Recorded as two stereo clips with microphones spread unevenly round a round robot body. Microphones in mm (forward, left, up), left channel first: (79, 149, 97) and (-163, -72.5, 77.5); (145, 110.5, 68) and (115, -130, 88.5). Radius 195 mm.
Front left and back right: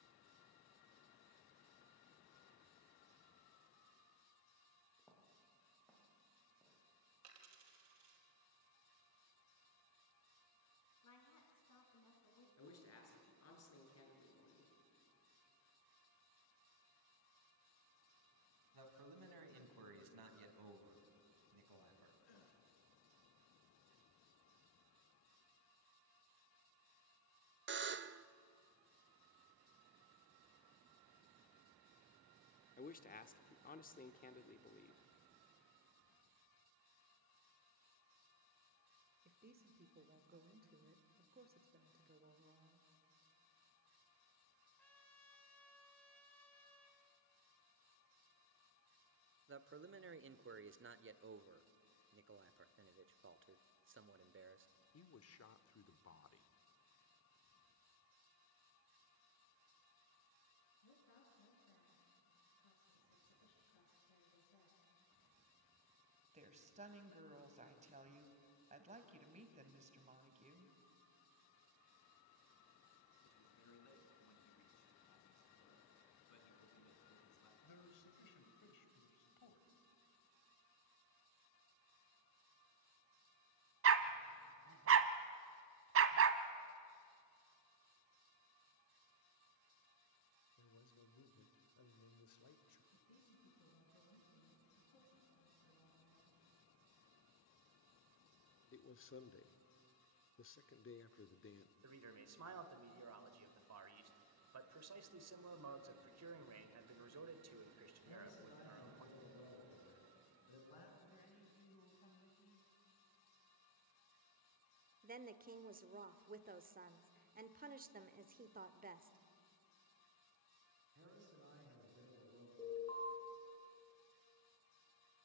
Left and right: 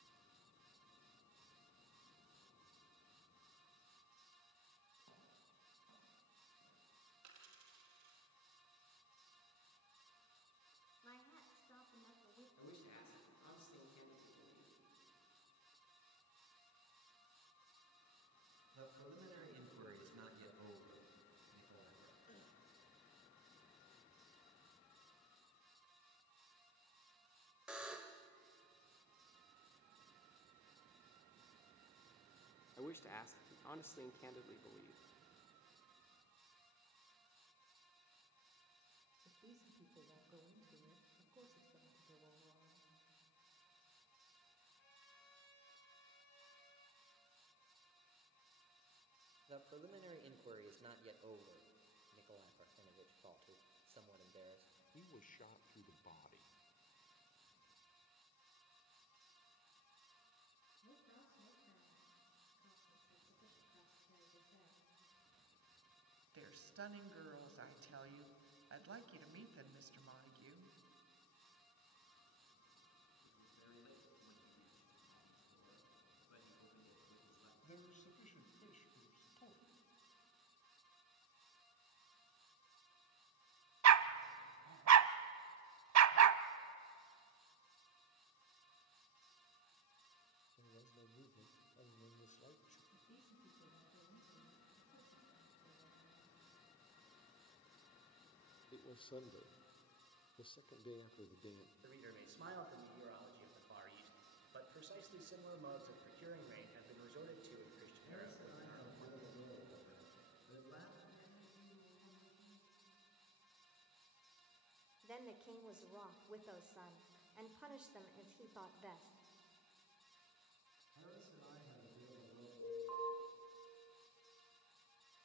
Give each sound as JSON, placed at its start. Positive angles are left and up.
{"t": 5.0, "sound": "footsteps", "azimuth_deg": 130, "distance_m": 8.0}
{"t": 7.2, "sound": "a dropped coin", "azimuth_deg": -125, "distance_m": 4.5}
{"t": 11.0, "sound": "a woman speaking", "azimuth_deg": 5, "distance_m": 5.0}
{"t": 12.6, "sound": "a man speaking", "azimuth_deg": 90, "distance_m": 6.0}
{"t": 18.7, "sound": "a man speaking", "azimuth_deg": -130, "distance_m": 3.0}
{"t": 22.3, "sound": "a gasp", "azimuth_deg": 25, "distance_m": 2.5}
{"t": 27.7, "sound": "a buzzer", "azimuth_deg": 175, "distance_m": 0.8}
{"t": 32.8, "sound": "a man speaking", "azimuth_deg": 30, "distance_m": 0.9}
{"t": 39.2, "sound": "a woman speaking", "azimuth_deg": -170, "distance_m": 1.7}
{"t": 44.8, "sound": "a trumpet", "azimuth_deg": 130, "distance_m": 4.0}
{"t": 49.5, "sound": "a man speaking", "azimuth_deg": -160, "distance_m": 1.1}
{"t": 54.9, "sound": "a man speaking", "azimuth_deg": 55, "distance_m": 1.0}
{"t": 60.8, "sound": "a woman speaking", "azimuth_deg": 35, "distance_m": 5.0}
{"t": 66.3, "sound": "a woman speaking", "azimuth_deg": -70, "distance_m": 2.0}
{"t": 73.2, "sound": "a man speaking", "azimuth_deg": 80, "distance_m": 3.5}
{"t": 77.6, "sound": "a man speaking", "azimuth_deg": 30, "distance_m": 3.0}
{"t": 83.8, "sound": "a dog barking", "azimuth_deg": -85, "distance_m": 1.0}
{"t": 90.6, "sound": "a man speaking", "azimuth_deg": 30, "distance_m": 1.6}
{"t": 92.9, "sound": "a woman speaking", "azimuth_deg": 20, "distance_m": 6.0}
{"t": 98.7, "sound": "a man speaking", "azimuth_deg": 40, "distance_m": 1.1}
{"t": 101.8, "sound": "a man speaking", "azimuth_deg": -130, "distance_m": 2.0}
{"t": 108.0, "sound": "a man speaking", "azimuth_deg": 55, "distance_m": 6.0}
{"t": 111.0, "sound": "a woman speaking", "azimuth_deg": 110, "distance_m": 3.0}
{"t": 115.0, "sound": "a woman speaking", "azimuth_deg": 175, "distance_m": 1.2}
{"t": 121.0, "sound": "a man speaking", "azimuth_deg": -80, "distance_m": 3.5}
{"t": 122.6, "sound": "an alarm", "azimuth_deg": 115, "distance_m": 5.5}